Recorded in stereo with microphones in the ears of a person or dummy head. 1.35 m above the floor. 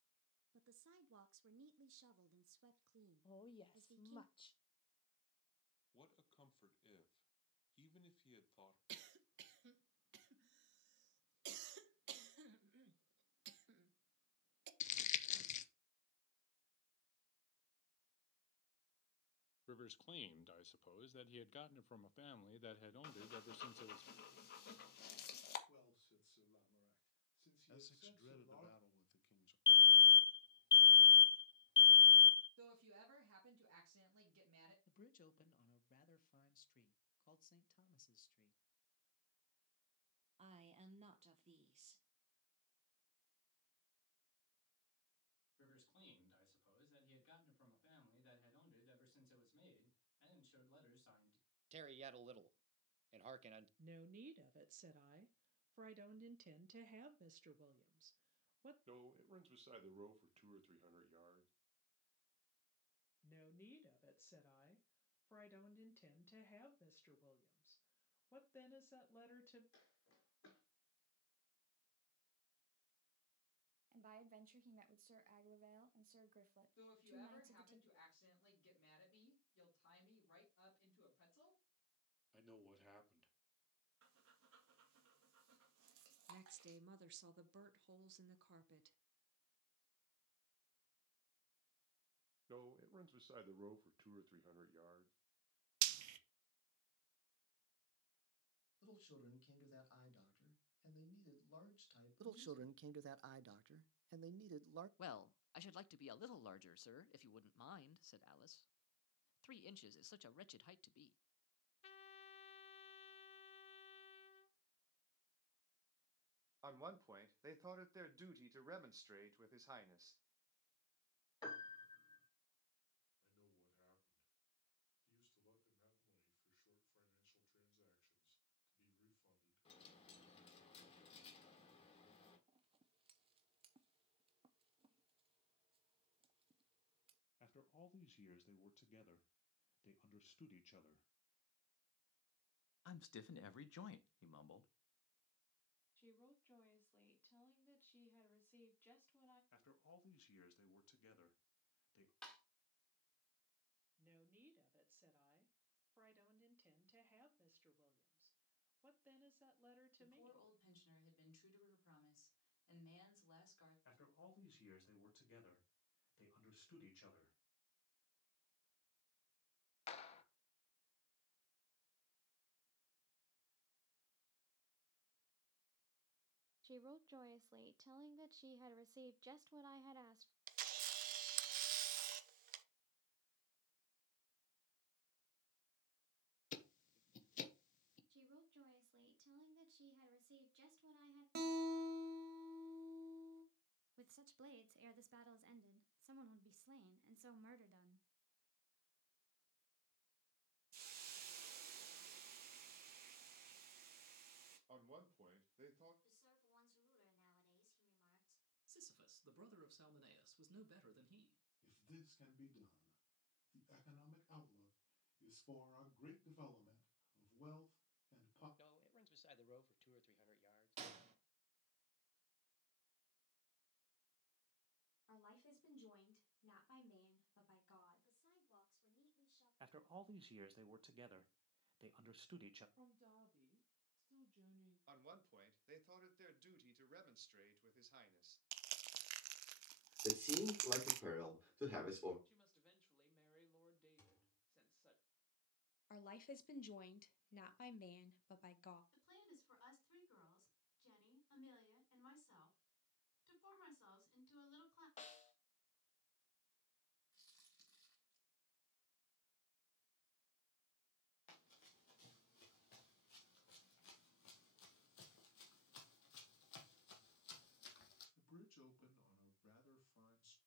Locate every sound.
0.5 s a woman speaking: 65° right (ahead or behind), 0.8 m
3.2 s a woman speaking: 25° left (ahead or behind), 0.7 m
5.9 s a man speaking: 25° left (ahead or behind), 1.4 m
8.9 s a cough: 60° right (ahead or behind), 1.3 m
14.8 s crumpling: 35° left (ahead or behind), 0.7 m
19.7 s a man speaking: 30° left (ahead or behind), 0.5 m
23.0 s breathing: 50° left (ahead or behind), 1.2 m
25.7 s a man speaking: 60° left (ahead or behind), 3.5 m
27.7 s a man speaking: 55° left (ahead or behind), 1.1 m
29.7 s a fire alarm: 20° left (ahead or behind), 0.8 m
32.6 s a woman speaking: 80° right, 2.5 m
34.9 s a man speaking: 45° left (ahead or behind), 1.0 m
40.4 s a woman speaking: 30° right (ahead or behind), 1.2 m
45.6 s a man speaking: 70° left (ahead or behind), 4.5 m
51.7 s a man speaking: 35° right (ahead or behind), 0.8 m
53.8 s a woman speaking: 40° right (ahead or behind), 0.8 m
58.9 s a man speaking: 30° right (ahead or behind), 1.4 m
63.2 s a woman speaking: 10° left (ahead or behind), 1.5 m
69.7 s footsteps: 70° left (ahead or behind), 5 m
73.9 s a woman speaking: 45° right (ahead or behind), 1.1 m
76.8 s a woman speaking: 65° left (ahead or behind), 4 m
82.3 s a man speaking: centre (ahead or behind), 2 m
84.0 s breathing: 70° right (ahead or behind), 1.8 m
86.3 s a woman speaking: 55° right (ahead or behind), 1.0 m
92.5 s a man speaking: 25° right (ahead or behind), 0.7 m
95.8 s frying: 85° right, 0.8 m
98.8 s a man speaking: 70° left (ahead or behind), 3.5 m
102.2 s a man speaking: 65° right (ahead or behind), 0.5 m
105.0 s a man speaking: 80° left, 0.5 m
111.8 s a trumpet: 35° left (ahead or behind), 0.6 m
116.6 s a man speaking: 20° right (ahead or behind), 1.1 m
121.4 s a piano: 20° left (ahead or behind), 3.5 m
123.2 s a man speaking: 65° left (ahead or behind), 4.5 m
129.7 s a dropped coin: 25° left (ahead or behind), 1.7 m
132.5 s scissors: 25° right (ahead or behind), 0.7 m
137.4 s a man speaking: 35° left (ahead or behind), 0.9 m
142.8 s a man speaking: 70° left (ahead or behind), 0.7 m
146.0 s a woman speaking: 10° left (ahead or behind), 2.5 m
149.5 s a man speaking: 75° left (ahead or behind), 1.7 m
152.2 s tapping: centre (ahead or behind), 1.8 m
154.0 s a woman speaking: 15° right (ahead or behind), 2 m
160.0 s a woman speaking: 85° left, 4 m
163.8 s a man speaking: 65° left (ahead or behind), 4.5 m
169.9 s a clap: 30° left (ahead or behind), 0.8 m
176.6 s a woman speaking: 20° right (ahead or behind), 0.5 m
180.5 s a camera shutter: 45° right (ahead or behind), 0.9 m
186.5 s ticking: 40° left (ahead or behind), 1.0 m
188.1 s a woman speaking: 60° right (ahead or behind), 2.5 m
191.3 s a guitar: 50° right (ahead or behind), 1.2 m
194.0 s a woman speaking: 60° right (ahead or behind), 1.1 m
200.7 s a hiss: 45° right (ahead or behind), 1.0 m
204.7 s a man speaking: 35° right (ahead or behind), 1.5 m
206.0 s a woman speaking: 80° left, 3.5 m
208.7 s a man speaking: 80° right, 1.9 m
211.6 s a man speaking: 40° left (ahead or behind), 2.5 m
218.6 s a man speaking: 30° left (ahead or behind), 1.1 m
220.8 s a gunshot: 35° right (ahead or behind), 2.0 m
225.1 s a woman speaking: 80° left, 4 m
227.9 s a woman speaking: 55° left (ahead or behind), 3.5 m
229.6 s a man speaking: 30° right (ahead or behind), 0.9 m
232.8 s a woman speaking: 40° right (ahead or behind), 1.5 m
234.9 s a man speaking: 50° right (ahead or behind), 1.7 m
238.5 s crushing: 85° right, 0.6 m
240.0 s a man speaking: 5° right (ahead or behind), 3 m
242.2 s a woman speaking: 5° left (ahead or behind), 2.5 m
244.0 s a thud: 10° left (ahead or behind), 1.8 m
245.9 s a woman speaking: 45° left (ahead or behind), 1.1 m
248.9 s a woman speaking: 75° left (ahead or behind), 5 m
255.0 s a snare drum: 35° left (ahead or behind), 0.7 m
257.1 s a crack: 20° left (ahead or behind), 4.5 m
261.3 s running footsteps: 35° left (ahead or behind), 3.5 m; by 268.1 s 45° left (ahead or behind), 3.5 m
268.2 s a man speaking: 85° left, 3.5 m